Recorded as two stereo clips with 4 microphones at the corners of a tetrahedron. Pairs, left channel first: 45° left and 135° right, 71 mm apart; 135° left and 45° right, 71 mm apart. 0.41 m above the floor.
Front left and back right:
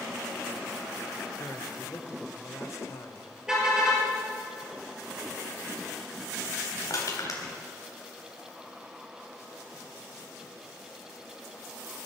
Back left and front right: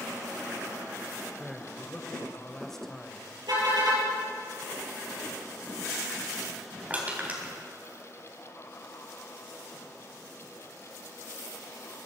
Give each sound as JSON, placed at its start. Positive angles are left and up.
{"t": 1.4, "sound": "a man speaking", "azimuth_deg": 55, "distance_m": 1.4}
{"t": 3.5, "sound": "a car horn", "azimuth_deg": -55, "distance_m": 5.5}
{"t": 6.9, "sound": "crushing", "azimuth_deg": 20, "distance_m": 3.0}